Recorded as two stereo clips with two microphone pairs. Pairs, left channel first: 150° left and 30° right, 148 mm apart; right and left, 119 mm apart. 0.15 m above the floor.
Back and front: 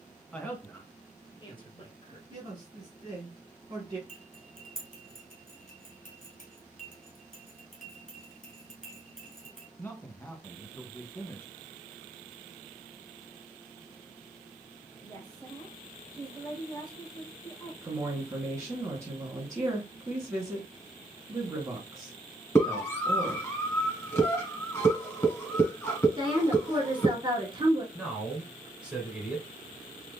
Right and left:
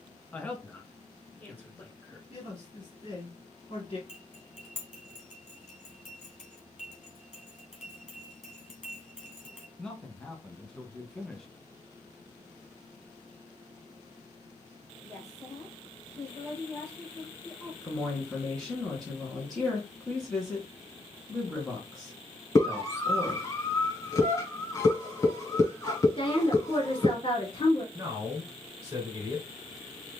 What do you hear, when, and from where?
0.3 s a woman speaking: 135° right, 1.0 m; by 2.2 s 165° right, 1.8 m
2.3 s a man speaking: 75° right, 1.7 m
4.1 s cutlery clinking: straight behind, 2 m
9.8 s a man speaking: 155° right, 1.0 m
15.0 s a woman speaking: 150° right, 1.7 m
17.8 s a woman speaking: 10° right, 1.4 m
22.6 s a scream: 140° right, 1.9 m
26.2 s a woman speaking: 70° right, 1.6 m
27.9 s a man speaking: 50° left, 1.5 m